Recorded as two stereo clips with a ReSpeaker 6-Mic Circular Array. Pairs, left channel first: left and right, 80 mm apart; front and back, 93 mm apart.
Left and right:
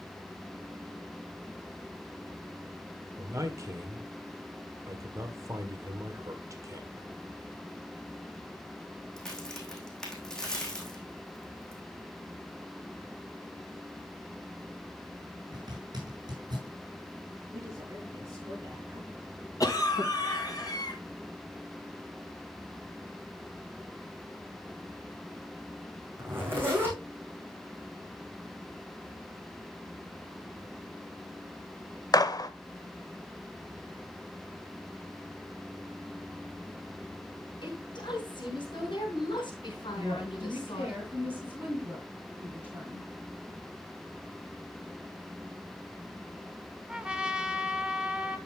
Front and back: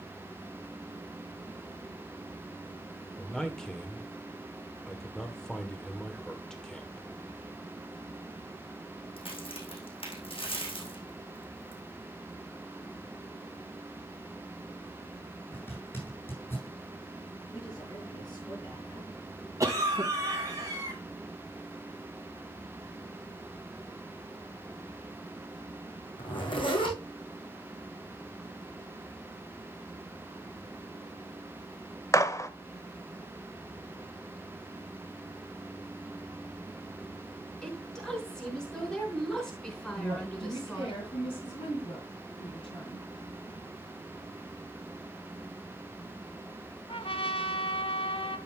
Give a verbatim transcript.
When night came, I could not find it in my heart to camp. Seems though there must be fire under the soil. There from Missus Winthrop, he returned.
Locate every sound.
3.2 s a man speaking: 80° right, 1.6 m
9.2 s a crack: 5° left, 3.5 m
15.5 s a zipper: 65° right, 6 m
17.5 s a man speaking: 40° right, 7 m
19.6 s a cough: 130° left, 4 m
26.2 s a zipper: 30° right, 4.5 m
32.1 s a gunshot: 55° left, 0.7 m
37.6 s a woman speaking: 85° left, 4.5 m
39.9 s a woman speaking: 20° right, 8 m
46.9 s a trumpet: 10° right, 1.0 m